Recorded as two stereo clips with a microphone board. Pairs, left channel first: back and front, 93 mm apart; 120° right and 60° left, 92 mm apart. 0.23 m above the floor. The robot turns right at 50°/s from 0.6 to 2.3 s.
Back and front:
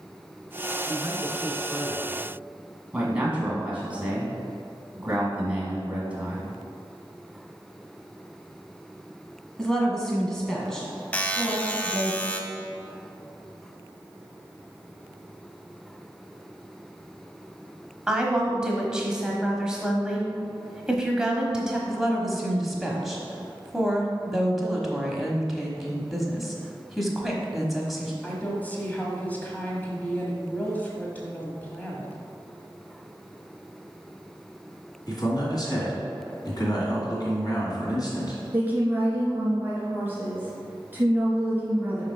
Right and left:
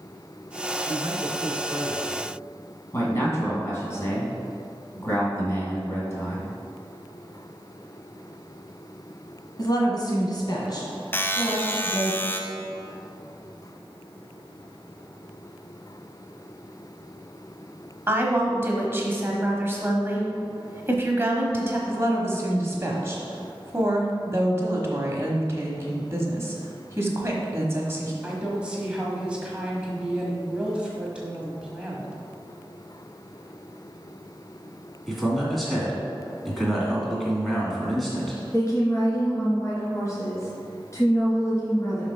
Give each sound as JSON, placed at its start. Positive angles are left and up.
{"t": 0.8, "sound": "a man speaking", "azimuth_deg": 50, "distance_m": 2.0}
{"t": 2.9, "sound": "a man speaking", "azimuth_deg": -70, "distance_m": 2.0}
{"t": 9.6, "sound": "a woman speaking", "azimuth_deg": -95, "distance_m": 1.6}
{"t": 11.1, "sound": "a buzzer", "azimuth_deg": -130, "distance_m": 0.6}
{"t": 18.1, "sound": "a woman speaking", "azimuth_deg": 70, "distance_m": 1.1}
{"t": 21.9, "sound": "a woman speaking", "azimuth_deg": 85, "distance_m": 1.1}
{"t": 28.2, "sound": "a woman speaking", "azimuth_deg": 130, "distance_m": 1.4}
{"t": 35.1, "sound": "a man speaking", "azimuth_deg": 150, "distance_m": 2.0}
{"t": 38.5, "sound": "a woman speaking", "azimuth_deg": -65, "distance_m": 2.5}